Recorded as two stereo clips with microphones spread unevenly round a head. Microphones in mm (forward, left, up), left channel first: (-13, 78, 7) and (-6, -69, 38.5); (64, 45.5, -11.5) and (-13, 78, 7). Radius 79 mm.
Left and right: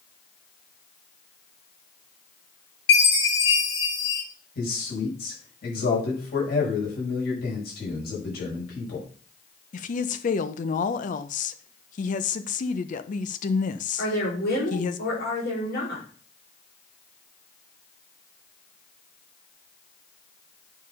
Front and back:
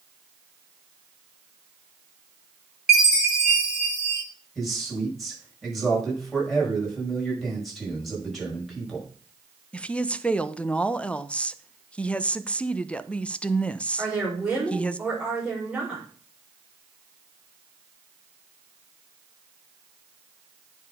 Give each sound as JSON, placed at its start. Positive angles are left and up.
{"t": 2.9, "sound": "a chime", "azimuth_deg": 80, "distance_m": 5.5}
{"t": 4.5, "sound": "a man speaking", "azimuth_deg": 65, "distance_m": 6.0}
{"t": 9.7, "sound": "a woman speaking", "azimuth_deg": 55, "distance_m": 0.8}
{"t": 14.0, "sound": "a woman speaking", "azimuth_deg": 80, "distance_m": 5.5}